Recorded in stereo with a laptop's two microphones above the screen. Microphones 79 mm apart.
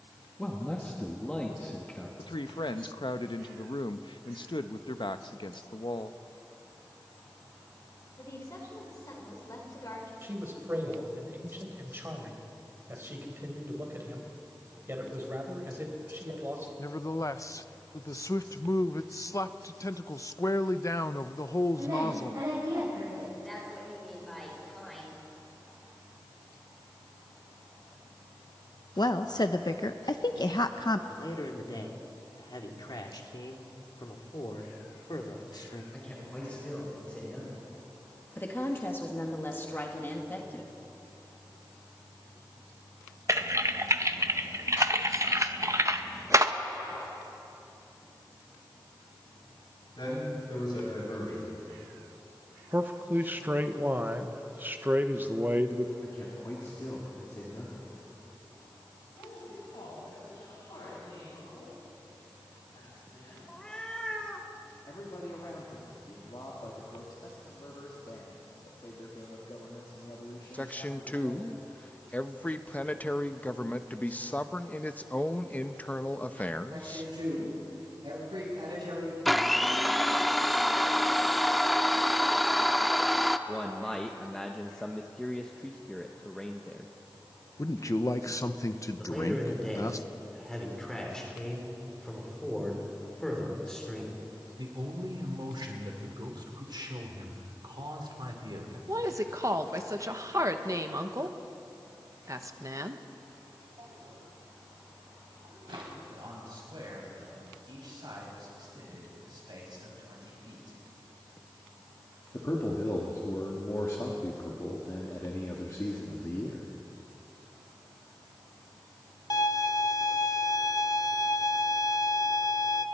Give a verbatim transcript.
Well, that's a delight, said Kat. The three friends crowded into the room and stood with their backs against the wall. With the exception of the sun was left to guard. She was frail and ancient and charming as she continued to look at him. Yet it was rather as if she had lost. Nevertheless, with a swift move, it slapped a tentacle squarely down over the hole's then, nozzle. An idea occurred to him. That's what you mean by kind. Well, said the vicar, I think a hot comp... Later in the day, heavy trash came from a floor further up the street. I kept quite still and said nothing. But the contrast was nonetheless striking and effective. Then there was a diversion. Perfectly straight line, straight as the way that I kept quite still and said nothing. Everybody around him was robbed by the grotesque and murderous band that played their game of governance and revolution. Section two. Every planetary government to be sovereign in its own internal affairs. Section two. Every planetary One might imagine some mysterious tree spirit arranged there. Wouldn't you like something to drink? Later in the day, heavy trash came from a ford further up the stream. The only emotion that the ghost could show him caused by the event. Why is it called by such a hard name, Uncle? Asked Nan. On the square, each side was extended in a space of twenty feet. The Purple Hills were more softly purple than at any other season of the year.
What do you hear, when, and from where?
0.4 s a man speaking: 15° left (ahead or behind), 2 m
2.2 s a woman speaking: 80° left, 0.8 m
8.2 s a woman speaking: 50° left (ahead or behind), 4 m
10.2 s a man speaking: 30° right (ahead or behind), 4 m
16.8 s a man speaking: 45° left (ahead or behind), 0.7 m
21.8 s a woman speaking: 50° right (ahead or behind), 6.5 m
23.3 s a woman speaking: 5° left (ahead or behind), 4.5 m
29.0 s a woman speaking: 60° left (ahead or behind), 0.7 m
31.1 s a man speaking: 60° left (ahead or behind), 2.5 m
35.9 s a man speaking: 15° left (ahead or behind), 5.5 m
38.4 s a woman speaking: 30° left (ahead or behind), 2.0 m
43.3 s typing on a keyboard: 40° right (ahead or behind), 0.6 m
50.0 s a man speaking: 75° left (ahead or behind), 7.5 m
52.7 s a man speaking: 25° right (ahead or behind), 0.9 m
56.0 s a man speaking: 40° left (ahead or behind), 3 m
59.1 s a woman speaking: 85° left, 7.5 m
63.5 s a cat meowing: 10° left (ahead or behind), 2.5 m
64.9 s a man speaking: 60° left (ahead or behind), 2.5 m
70.5 s a man speaking: 20° left (ahead or behind), 1.0 m
76.7 s a man speaking: 80° right, 9.5 m
79.2 s a blender: centre (ahead or behind), 0.6 m
83.5 s a man speaking: 10° left (ahead or behind), 0.7 m
87.6 s a man speaking: 45° left (ahead or behind), 0.8 m
89.0 s a man speaking: 10° left (ahead or behind), 3 m
94.6 s a man speaking: 65° right (ahead or behind), 3.5 m
98.9 s a woman speaking: 40° right (ahead or behind), 1.0 m
103.8 s a drawer: 80° right, 4 m
106.1 s a man speaking: 70° right (ahead or behind), 6 m
112.3 s a man speaking: 45° left (ahead or behind), 1.5 m
119.3 s a violin: 60° left (ahead or behind), 1.2 m